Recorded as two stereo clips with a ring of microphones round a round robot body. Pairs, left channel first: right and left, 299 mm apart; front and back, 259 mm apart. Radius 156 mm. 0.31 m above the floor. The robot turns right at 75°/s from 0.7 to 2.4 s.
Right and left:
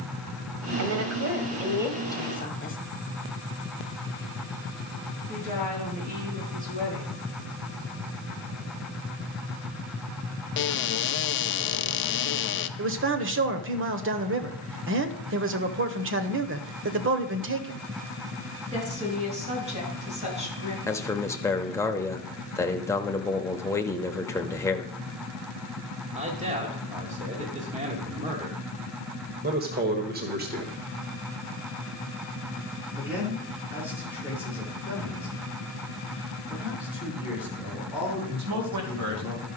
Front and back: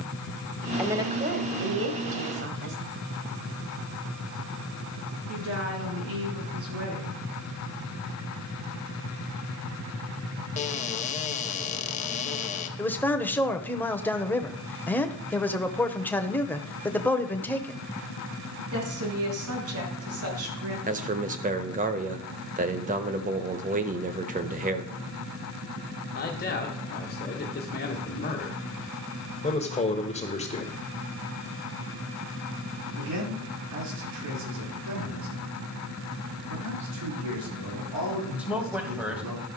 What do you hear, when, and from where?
0.8 s a woman speaking: 95° left, 1.9 m; by 2.8 s 145° right, 1.9 m
5.3 s a woman speaking: 150° left, 5.5 m
10.6 s a cupboard door: 55° right, 0.6 m
12.8 s a man speaking: 80° left, 1.1 m
18.7 s a woman speaking: 160° left, 3.5 m
20.9 s a man speaking: 165° right, 1.0 m
26.1 s a man speaking: 35° left, 1.7 m
29.4 s a man speaking: 50° left, 1.4 m
33.0 s a man speaking: 175° left, 4.5 m
38.4 s a man speaking: 95° left, 2.5 m